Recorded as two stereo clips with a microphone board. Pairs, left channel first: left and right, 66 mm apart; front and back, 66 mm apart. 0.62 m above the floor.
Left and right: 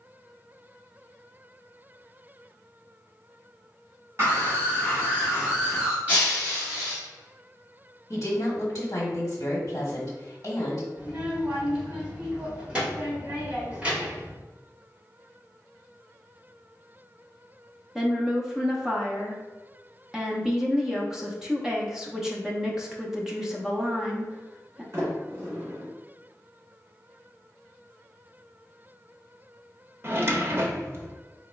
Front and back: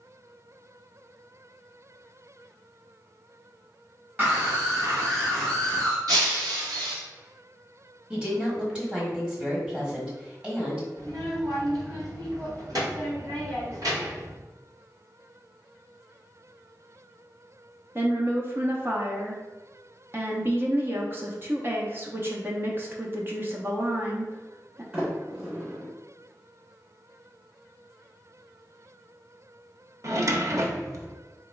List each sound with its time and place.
4.2 s a scream: 125° right, 1.6 m; by 6.0 s 170° right, 1.2 m
6.1 s breaking glass: 155° right, 1.4 m
8.1 s a woman speaking: 110° left, 1.3 m
11.0 s a child speaking: 160° right, 1.4 m
17.9 s a woman speaking: 160° right, 0.7 m
24.9 s a sliding door: 120° right, 1.9 m
30.0 s a drawer: 135° right, 0.6 m